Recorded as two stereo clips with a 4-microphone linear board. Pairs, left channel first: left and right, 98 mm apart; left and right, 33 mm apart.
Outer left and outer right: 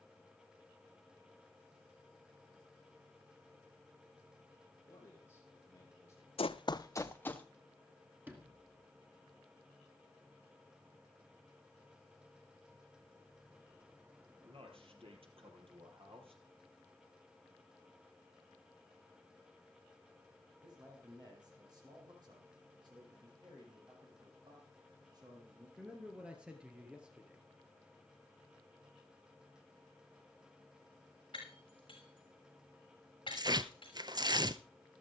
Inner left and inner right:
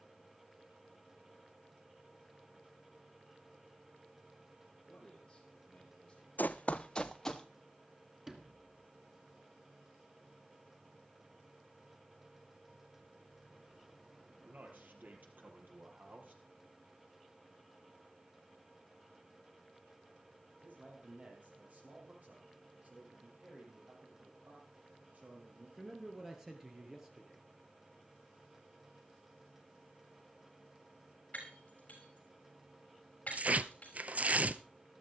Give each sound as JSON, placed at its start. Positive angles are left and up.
{"t": 4.9, "sound": "a man speaking", "side_deg": 25, "distance_m": 4.0}
{"t": 6.4, "sound": "running footsteps", "side_deg": 75, "distance_m": 0.6}
{"t": 8.3, "sound": "a sliding door", "side_deg": -20, "distance_m": 2.0}
{"t": 14.4, "sound": "a man speaking", "side_deg": -70, "distance_m": 4.0}
{"t": 20.6, "sound": "a man speaking", "side_deg": -45, "distance_m": 5.5}
{"t": 25.8, "sound": "a man speaking", "side_deg": -10, "distance_m": 2.5}
{"t": 31.3, "sound": "breaking glass", "side_deg": 55, "distance_m": 7.0}
{"t": 33.3, "sound": "tearing paper", "side_deg": -45, "distance_m": 0.7}